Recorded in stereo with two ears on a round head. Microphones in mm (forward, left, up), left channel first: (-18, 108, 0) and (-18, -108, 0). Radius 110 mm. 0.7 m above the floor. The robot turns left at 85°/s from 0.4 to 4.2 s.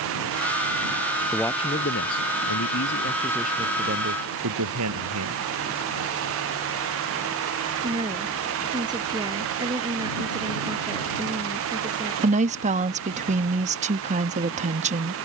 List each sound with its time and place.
1.3 s a man speaking: straight behind; by 5.4 s 65° right
7.8 s a woman speaking: 20° right (ahead or behind)
12.2 s a woman speaking: 30° right (ahead or behind)